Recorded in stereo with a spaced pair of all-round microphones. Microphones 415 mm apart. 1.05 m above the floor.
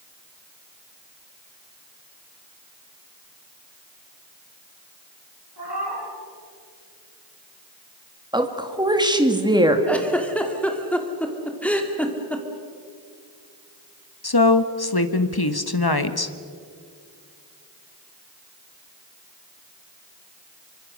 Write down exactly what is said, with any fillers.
Of course she's there. So sleep in peace tonight.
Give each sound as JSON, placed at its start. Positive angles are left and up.
{"t": 5.6, "sound": "a cat meowing", "side_deg": -70, "distance_m": 5.0}
{"t": 8.3, "sound": "a woman speaking", "side_deg": -10, "distance_m": 2.0}
{"t": 9.9, "sound": "a giggle", "side_deg": 5, "distance_m": 2.5}
{"t": 14.2, "sound": "a woman speaking", "side_deg": 60, "distance_m": 1.3}